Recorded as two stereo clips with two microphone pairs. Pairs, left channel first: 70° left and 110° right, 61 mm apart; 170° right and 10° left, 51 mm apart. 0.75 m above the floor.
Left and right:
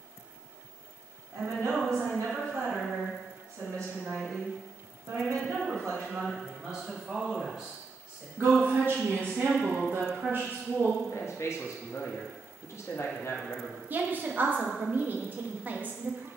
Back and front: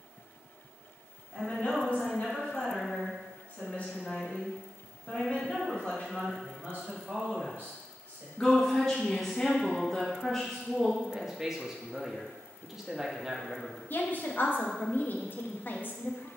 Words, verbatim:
Emma knows I never flatter her, said Mister Knightley, but I meant no reflection on it. They must have followed us. Go fetch me a sample of that precious wool. The man's face was familiar. He just said I could not remember. He understood also the meeting had taken place in the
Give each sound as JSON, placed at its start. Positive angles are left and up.
{"t": 1.3, "sound": "a woman speaking", "azimuth_deg": -115, "distance_m": 1.5}
{"t": 6.4, "sound": "a man speaking", "azimuth_deg": -35, "distance_m": 1.6}
{"t": 8.4, "sound": "a woman speaking", "azimuth_deg": -90, "distance_m": 1.1}
{"t": 11.0, "sound": "a man speaking", "azimuth_deg": 90, "distance_m": 0.6}
{"t": 13.9, "sound": "a woman speaking", "azimuth_deg": -150, "distance_m": 0.5}